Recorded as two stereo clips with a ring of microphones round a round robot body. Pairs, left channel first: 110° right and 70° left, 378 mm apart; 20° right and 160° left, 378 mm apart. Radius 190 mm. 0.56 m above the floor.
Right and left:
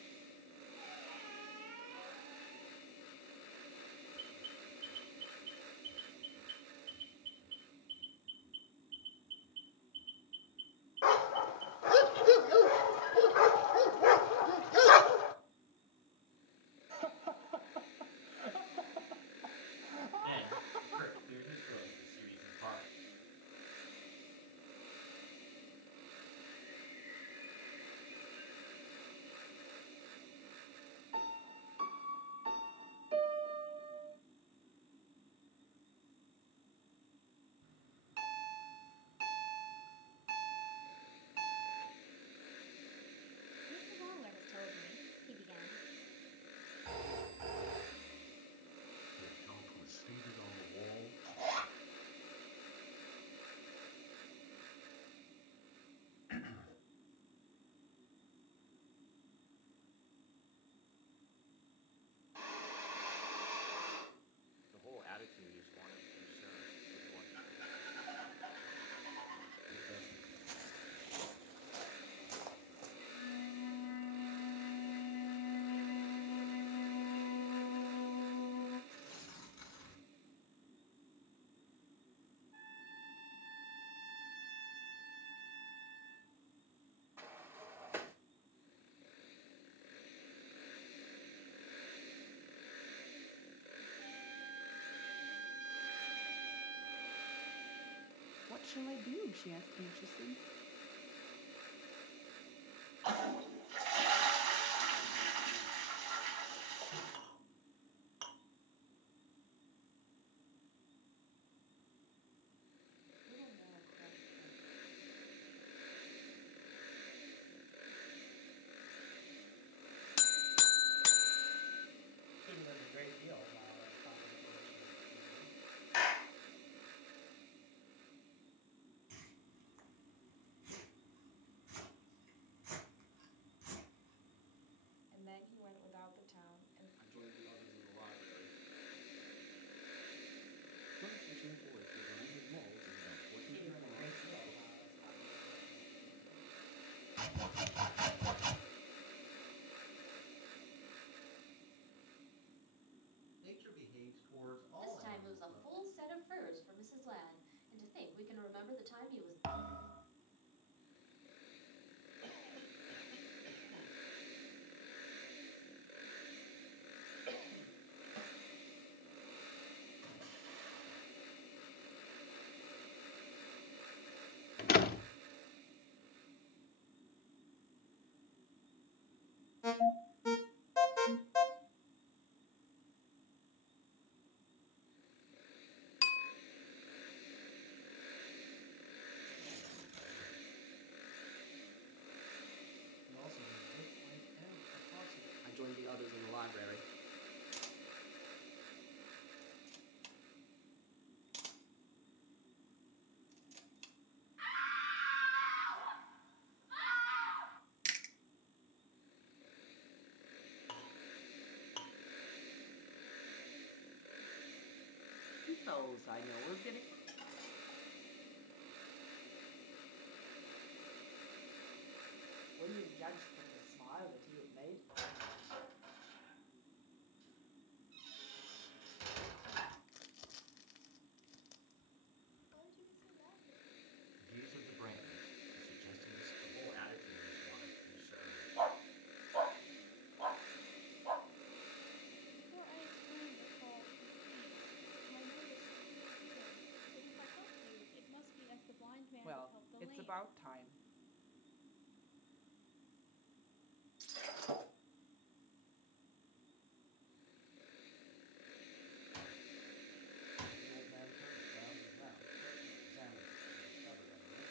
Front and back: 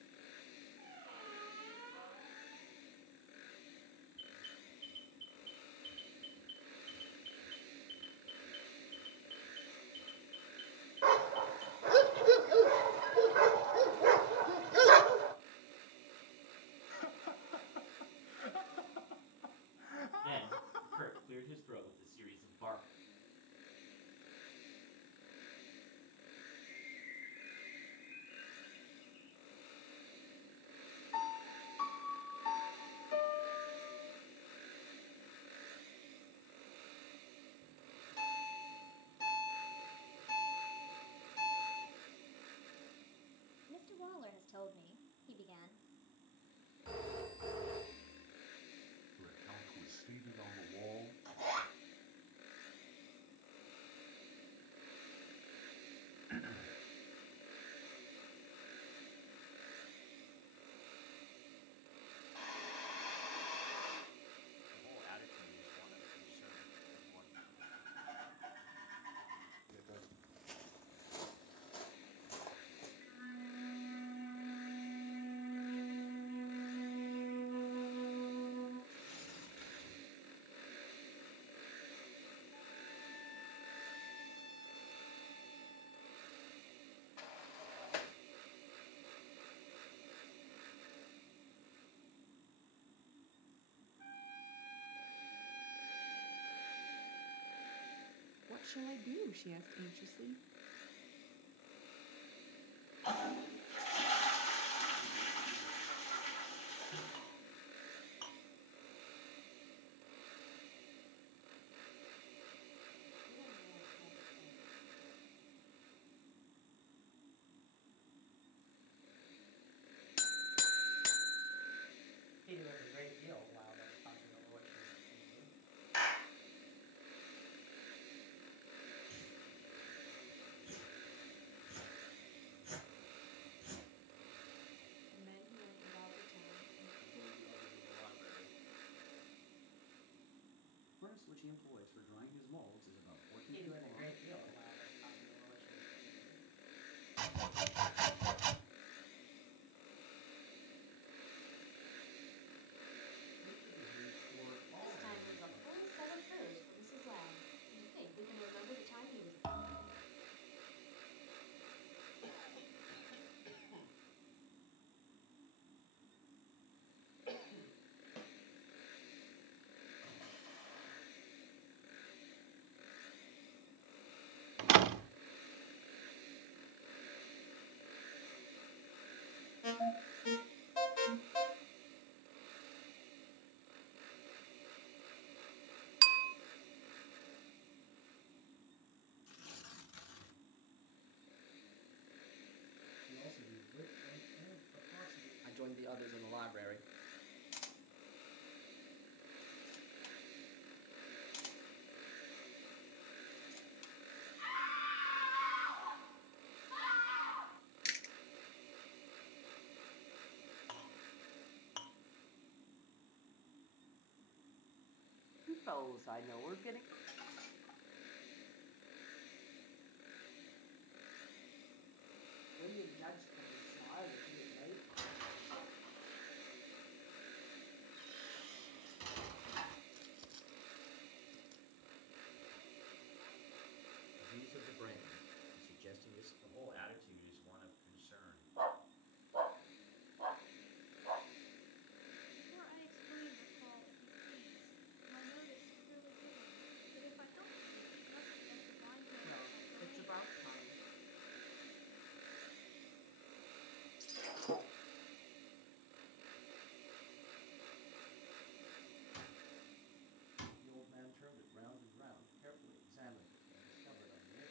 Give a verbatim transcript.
What shall I do? She asked anxiously. Keeping up a great deal now that's talking about what she was thinking. And then he went about the town and enjoyed the outing of the library. First, the chain oyster grind with molds is about fourteen feet long. A great deal now that's talking about what she was thinking. Nature behaves toward all this time it was a full set of furs for Missus Lamb. And to think, we can remember the time he was... I joined the others in the library. Those I know we're getting. William Judge simply smiled as he had made. Disease of the brain, suggesting this the whole attitude is one of concern. Before I explain the call, if you please, my notice clearly given that if I help you, it must be as the blind man well, up the it's lane. About time. The old man turned it round and round, carefully examined it, and discovered underneath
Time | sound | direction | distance
0.8 | a squeak | 90° left | 3 m
4.2 | an alarm | 60° left | 6.5 m
11.0 | a dog barking | 135° right | 0.7 m
16.9 | laughter | 5° left | 0.7 m
20.2 | a man speaking | 55° left | 6 m
26.5 | a bird | 15° right | 1.2 m
31.1 | a piano | 5° right | 0.6 m
37.6 | a bell | 80° left | 8 m
43.7 | a woman speaking | 35° left | 1.1 m
46.9 | a phone ringing | 80° left | 3.5 m
49.2 | a man speaking | 130° right | 1.3 m
51.2 | a zipper | 40° left | 3.5 m
56.3 | throat clearing | 115° right | 1.6 m
62.4 | breathing | 15° right | 3 m
64.7 | a man speaking | 30° right | 1.1 m
67.3 | a squeak | 85° left | 8 m
69.7 | footsteps | straight behind | 0.5 m
73.0 | a flute | 75° right | 1.7 m
78.9 | tearing paper | 30° right | 2.5 m
82.5 | a trumpet | 60° left | 4 m
87.2 | a sliding door | 15° right | 0.6 m
94.0 | a trumpet | 60° left | 7.5 m
98.5 | a woman speaking | 155° left | 0.6 m
103.0 | a toilet flushing | 50° left | 1.5 m
107.1 | a clink | 55° left | 3 m
113.3 | a woman speaking | 55° left | 4.5 m
120.2 | a buzzer | 85° right | 0.6 m
122.5 | a man speaking | 70° left | 4 m
125.9 | a clap | 80° right | 2 m
129.1 | a whoosh | 80° left | 5 m
135.1 | a woman speaking | 95° left | 1.8 m
137.0 | a man speaking | 65° left | 5.5 m
141.0 | a man speaking | 20° left | 1.0 m
143.5 | a man speaking | 65° left | 5.5 m
147.2 | sawing | 135° left | 0.8 m
153.4 | a man speaking | 85° left | 4 m
154.8 | a woman speaking | 60° left | 4.5 m
159.4 | a thud | 55° left | 1.3 m
162.2 | a cough | 55° left | 3.5 m
168.2 | a snare drum | 70° left | 2.5 m
170.0 | an explosion | 10° left | 2.5 m
174.6 | a door slam | 175° right | 0.5 m
179.6 | an alarm | 30° right | 2.5 m
186.0 | a bell | 175° left | 0.6 m
189.3 | tearing paper | 5° left | 0.7 m
193.1 | a man speaking | 80° left | 3.5 m
195.4 | a man speaking | 105° left | 1.0 m
197.5 | a camera shutter | 5° right | 1.3 m
204.4 | a scream | 10° left | 2.5 m
207.8 | chewing | 15° left | 0.9 m
210.7 | a clink | 40° right | 1.3 m
215.5 | a woman speaking | 100° right | 0.7 m
216.9 | crumpling | 35° right | 1.8 m
222.6 | a woman speaking | 30° left | 1.7 m
224.9 | a squeak | 100° left | 1.4 m
229.9 | crumpling | 125° right | 1.2 m
234.2 | a man speaking | 100° left | 1.8 m
236.4 | a man speaking | 65° left | 8 m
238.6 | a dog barking | 90° left | 4.5 m
242.4 | a woman speaking | 50° right | 1.0 m
249.2 | a woman speaking | 15° right | 0.8 m
254.0 | breaking glass | 80° left | 7 m
259.1 | an alarm clock | 40° left | 3.5 m
260.6 | a man speaking | 85° left | 5.5 m